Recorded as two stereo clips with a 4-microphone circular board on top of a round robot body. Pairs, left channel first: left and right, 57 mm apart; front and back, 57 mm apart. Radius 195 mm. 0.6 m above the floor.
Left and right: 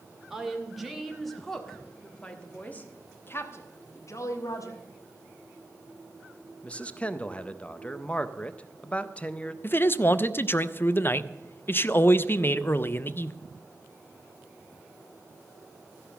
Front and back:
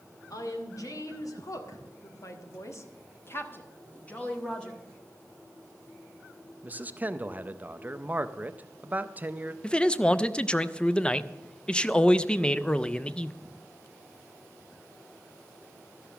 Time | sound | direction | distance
0.3 | a woman speaking | 10° right | 2.5 m
6.6 | a man speaking | 140° left | 0.7 m
9.6 | a man speaking | 65° left | 0.7 m